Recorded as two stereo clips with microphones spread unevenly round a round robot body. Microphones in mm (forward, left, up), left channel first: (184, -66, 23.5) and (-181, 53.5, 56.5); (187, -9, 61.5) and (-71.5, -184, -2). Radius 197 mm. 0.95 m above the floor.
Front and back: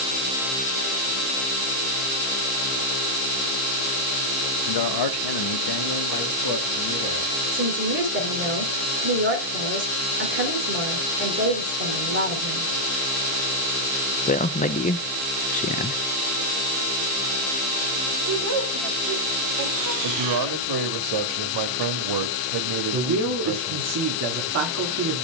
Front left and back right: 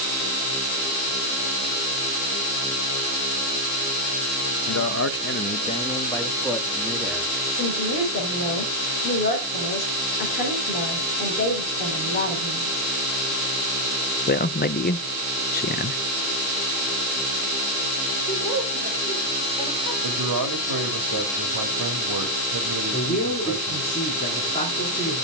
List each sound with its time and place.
4.7 s a man speaking: 5° left, 1.0 m; by 7.4 s 65° right, 2.5 m
7.5 s a woman speaking: 100° left, 3 m
14.3 s a man speaking: 15° right, 0.6 m
18.3 s a woman speaking: 120° left, 4 m
20.0 s a man speaking: 165° right, 1.7 m
22.9 s a man speaking: 105° left, 2.5 m